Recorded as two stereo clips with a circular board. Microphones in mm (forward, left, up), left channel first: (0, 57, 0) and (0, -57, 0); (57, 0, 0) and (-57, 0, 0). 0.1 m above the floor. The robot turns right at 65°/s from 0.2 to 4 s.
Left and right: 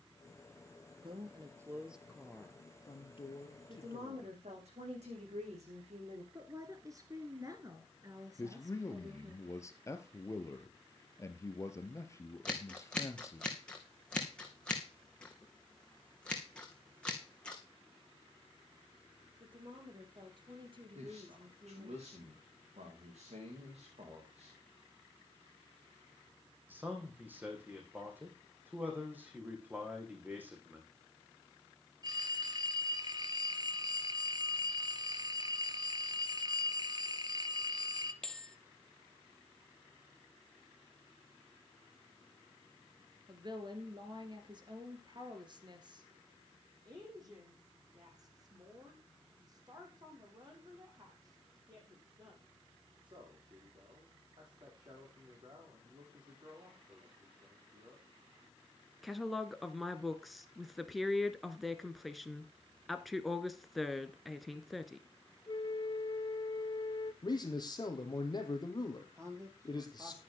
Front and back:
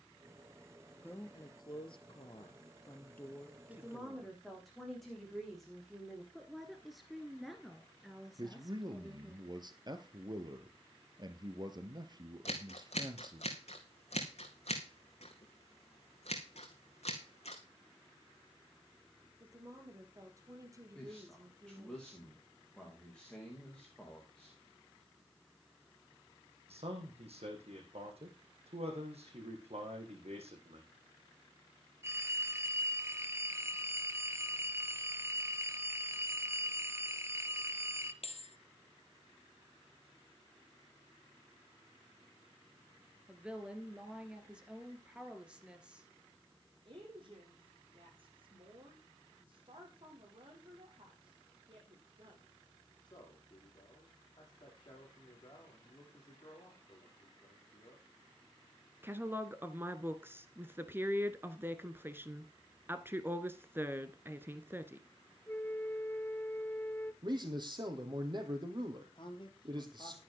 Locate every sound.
1.0 s a woman speaking: 70° right, 1.7 m; by 4.3 s 125° left, 1.7 m
3.7 s a woman speaking: 110° right, 5.5 m; by 6.2 s 90° right, 5.5 m
6.3 s a woman speaking: 90° right, 1.4 m
8.4 s a man speaking: 145° left, 1.7 m
12.4 s scissors: 10° left, 2 m
19.4 s a woman speaking: 125° right, 3 m
20.9 s a man speaking: 80° right, 7.5 m
26.7 s a man speaking: 165° right, 4.5 m
32.0 s a phone ringing: 125° right, 1.0 m
38.2 s a bell: 5° left, 0.8 m
43.3 s a woman speaking: 105° right, 2.0 m
46.9 s a woman speaking: 145° right, 5.5 m
53.1 s a man speaking: 50° right, 5.5 m
59.0 s a woman speaking: straight behind, 1.1 m
65.5 s a flute: 60° left, 0.7 m
67.2 s a man speaking: 135° left, 3 m
69.2 s a man speaking: 30° right, 2.5 m